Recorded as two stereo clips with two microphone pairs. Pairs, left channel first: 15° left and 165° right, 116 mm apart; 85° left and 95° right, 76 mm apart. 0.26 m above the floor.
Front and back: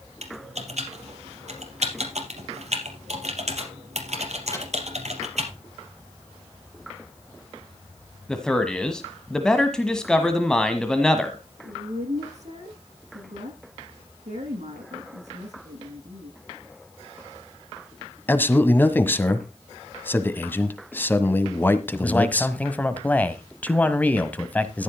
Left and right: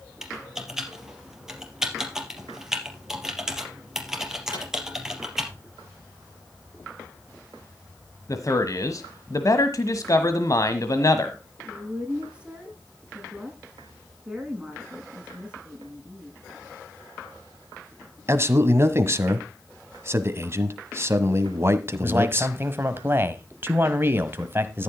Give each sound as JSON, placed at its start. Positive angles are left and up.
{"t": 0.2, "sound": "typing on a keyboard", "azimuth_deg": 180, "distance_m": 3.0}
{"t": 4.5, "sound": "a microwave", "azimuth_deg": 75, "distance_m": 6.0}
{"t": 8.3, "sound": "a man speaking", "azimuth_deg": 95, "distance_m": 1.4}
{"t": 11.7, "sound": "a woman speaking", "azimuth_deg": -175, "distance_m": 9.5}
{"t": 18.3, "sound": "a man speaking", "azimuth_deg": -50, "distance_m": 1.5}
{"t": 21.9, "sound": "a man speaking", "azimuth_deg": -55, "distance_m": 1.3}